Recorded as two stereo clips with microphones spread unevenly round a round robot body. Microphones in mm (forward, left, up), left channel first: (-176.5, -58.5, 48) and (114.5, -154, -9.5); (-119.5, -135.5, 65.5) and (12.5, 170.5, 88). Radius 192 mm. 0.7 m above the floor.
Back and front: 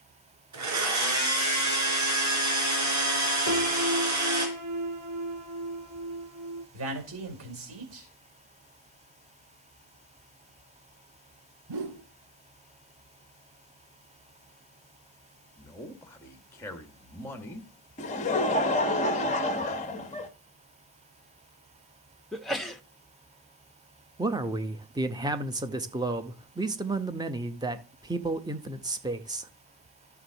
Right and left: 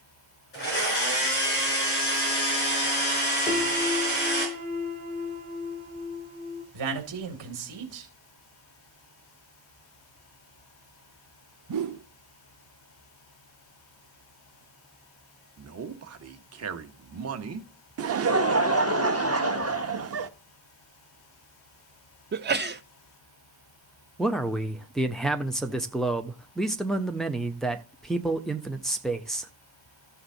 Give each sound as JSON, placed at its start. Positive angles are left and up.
{"t": 0.5, "sound": "a blender", "azimuth_deg": -50, "distance_m": 4.0}
{"t": 3.5, "sound": "a piano", "azimuth_deg": -35, "distance_m": 3.0}
{"t": 6.7, "sound": "a man speaking", "azimuth_deg": 30, "distance_m": 2.5}
{"t": 11.7, "sound": "a whoosh", "azimuth_deg": 20, "distance_m": 0.7}
{"t": 15.6, "sound": "a man speaking", "azimuth_deg": 70, "distance_m": 1.3}
{"t": 18.0, "sound": "laughter", "azimuth_deg": 90, "distance_m": 1.0}
{"t": 22.3, "sound": "a sneeze", "azimuth_deg": 50, "distance_m": 0.7}
{"t": 24.2, "sound": "a man speaking", "azimuth_deg": -35, "distance_m": 0.8}